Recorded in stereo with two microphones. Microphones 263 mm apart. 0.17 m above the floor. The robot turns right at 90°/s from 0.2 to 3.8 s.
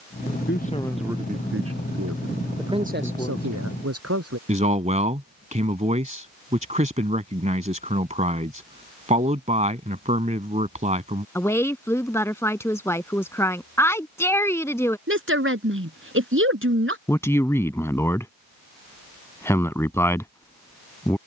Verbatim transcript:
Two sermons were to be preached here. The Princess Sophia was closely... Is all well? Came a voice, which Crispin recognized as Colonel Pride's, followed by an affirmative reply from... Away flew the butterfly to his wife, who was crying, I dare you to do it! Mister Redmayne, if you do not... What do you read, my lord? Hamlet replied...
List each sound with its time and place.
0.5 s a man speaking: 45° left (ahead or behind); by 3.6 s 55° left (ahead or behind)
2.6 s a man speaking: 175° right; by 4.4 s 65° right
4.5 s a man speaking: 25° right (ahead or behind)
11.3 s a woman speaking: 10° left (ahead or behind)
15.1 s a woman speaking: 50° right (ahead or behind)
17.1 s a man speaking: 10° left (ahead or behind)